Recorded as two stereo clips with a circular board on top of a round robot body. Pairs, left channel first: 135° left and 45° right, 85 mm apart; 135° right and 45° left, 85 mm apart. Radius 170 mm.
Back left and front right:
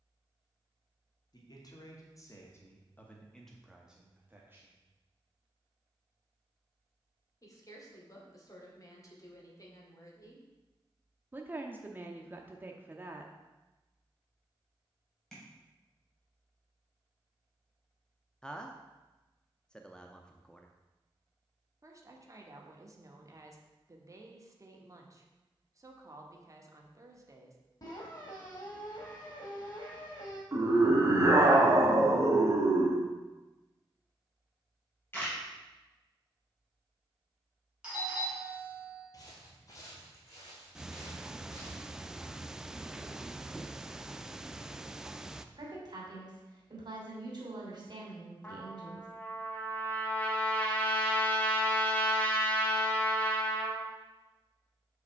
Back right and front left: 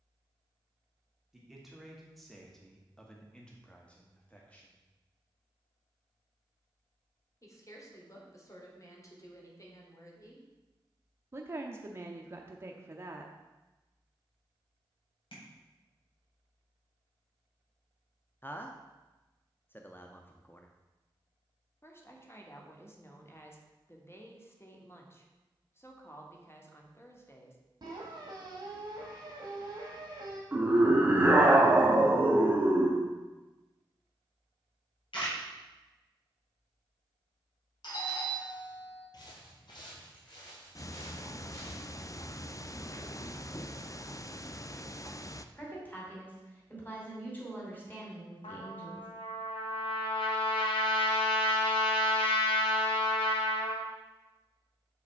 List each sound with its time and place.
1.3 s a man speaking: 130° left, 1.9 m; by 4.8 s 75° right, 1.5 m
7.4 s a woman speaking: straight behind, 2 m
11.3 s a woman speaking: 10° left, 0.9 m
15.3 s tapping: 140° right, 3 m
18.4 s a man speaking: 155° right, 0.8 m
21.8 s a woman speaking: 85° right, 1.4 m
27.8 s a squeak: 85° left, 1.8 m
30.5 s a scream: 15° right, 1.5 m
35.1 s a camera shutter: 160° right, 3.5 m
37.8 s a doorbell: 120° right, 3 m
39.1 s footsteps: 175° right, 0.7 m; by 41.8 s 170° right, 3.5 m
40.8 s ticking: 125° right, 0.6 m
45.5 s a woman speaking: 70° right, 2.5 m
48.4 s a trumpet: 150° right, 0.7 m